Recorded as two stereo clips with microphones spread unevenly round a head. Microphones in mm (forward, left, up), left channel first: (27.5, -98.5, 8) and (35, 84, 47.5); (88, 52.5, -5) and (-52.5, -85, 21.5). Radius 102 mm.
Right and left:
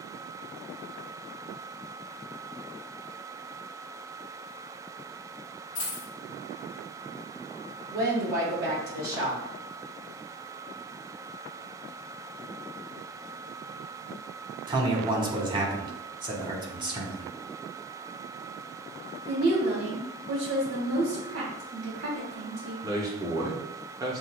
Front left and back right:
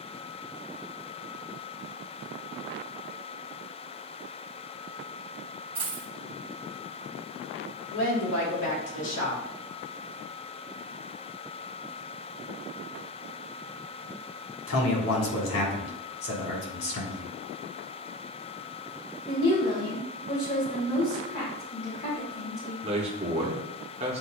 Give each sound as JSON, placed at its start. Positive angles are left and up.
{"t": 5.8, "sound": "a dropped coin", "azimuth_deg": -95, "distance_m": 1.3}
{"t": 7.9, "sound": "a woman speaking", "azimuth_deg": 55, "distance_m": 1.6}
{"t": 14.7, "sound": "a man speaking", "azimuth_deg": 25, "distance_m": 1.5}
{"t": 19.3, "sound": "a woman speaking", "azimuth_deg": 95, "distance_m": 2.0}
{"t": 22.8, "sound": "a man speaking", "azimuth_deg": 160, "distance_m": 1.0}